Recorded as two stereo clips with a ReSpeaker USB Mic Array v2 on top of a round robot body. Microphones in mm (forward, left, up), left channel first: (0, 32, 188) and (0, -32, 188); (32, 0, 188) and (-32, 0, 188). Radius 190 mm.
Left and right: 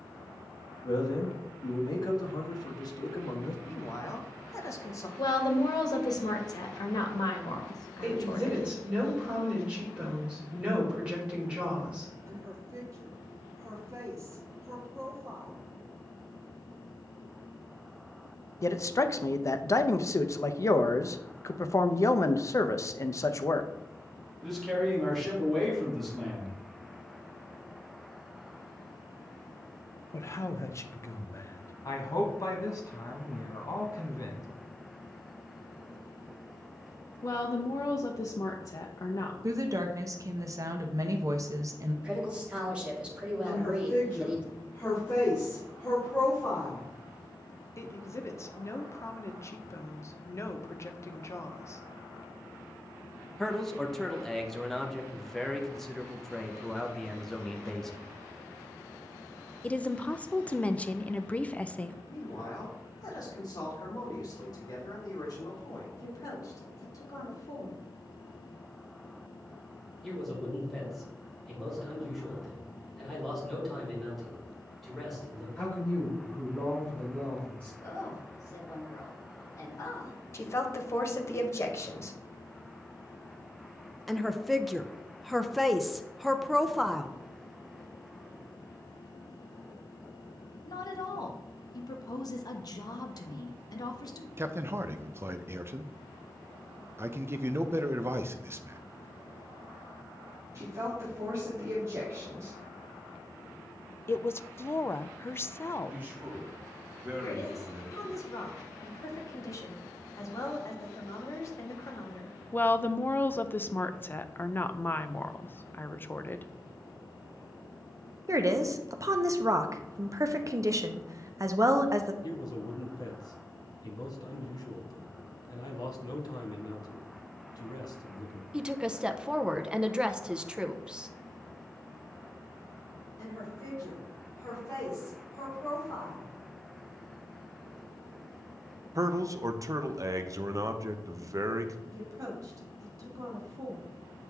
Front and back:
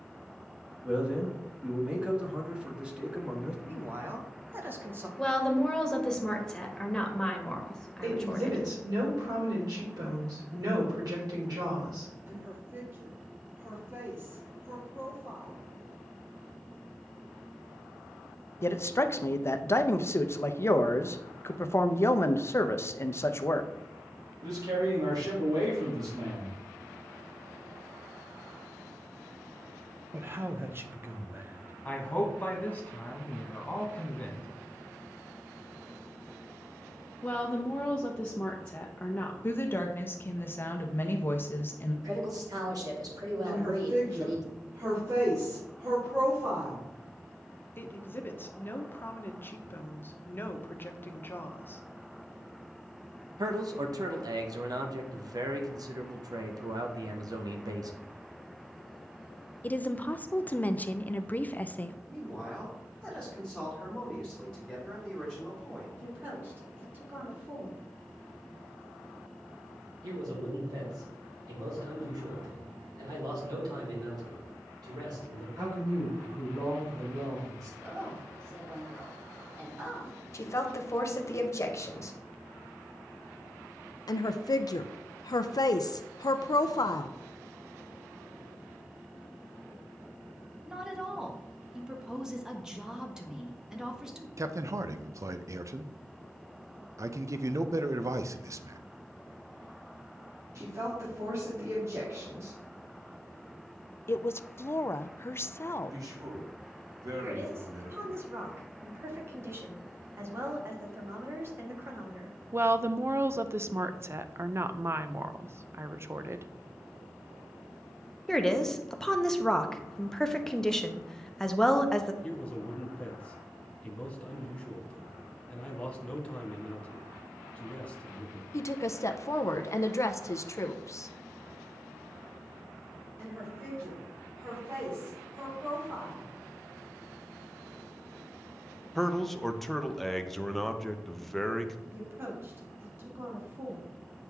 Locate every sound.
0.8 s a man speaking: 105° left, 1.6 m
3.6 s a man speaking: 130° left, 1.8 m
5.2 s a woman speaking: 85° left, 1.7 m
8.0 s a woman speaking: 165° right, 4 m
12.3 s a woman speaking: 125° right, 4 m
18.6 s a man speaking: 50° left, 0.7 m
24.4 s a man speaking: 175° left, 2.5 m
30.1 s a man speaking: 130° left, 0.9 m
31.9 s a man speaking: 70° left, 1.8 m
37.2 s a woman speaking: 70° left, 0.9 m
39.4 s a woman speaking: 55° right, 0.8 m
42.0 s a woman speaking: 160° right, 3 m
43.4 s a woman speaking: 145° left, 3 m
47.8 s a woman speaking: 55° left, 1.1 m
53.4 s a man speaking: 175° left, 1.0 m
59.6 s a woman speaking: 40° left, 0.8 m
62.1 s a man speaking: 110° left, 2.5 m
66.0 s a woman speaking: 125° left, 3.5 m
70.0 s a man speaking: straight behind, 4 m
75.6 s a man speaking: 160° left, 4 m
77.8 s a woman speaking: 130° left, 3.5 m
80.3 s a woman speaking: 45° left, 1.2 m
84.1 s a woman speaking: straight ahead, 0.6 m
90.7 s a woman speaking: 100° left, 1.4 m
94.4 s a man speaking: 140° right, 0.7 m
100.5 s a woman speaking: 135° right, 2.5 m
104.1 s a woman speaking: 45° left, 0.5 m
105.8 s a man speaking: 150° right, 2.5 m
107.2 s a woman speaking: 130° left, 1.7 m
112.5 s a woman speaking: 140° left, 0.7 m
118.3 s a woman speaking: 80° right, 1.1 m
122.2 s a man speaking: 75° left, 1.7 m
128.5 s a woman speaking: 15° right, 0.8 m
133.2 s a woman speaking: 135° left, 4 m
138.9 s a man speaking: 85° right, 0.9 m
141.9 s a woman speaking: 125° right, 2.0 m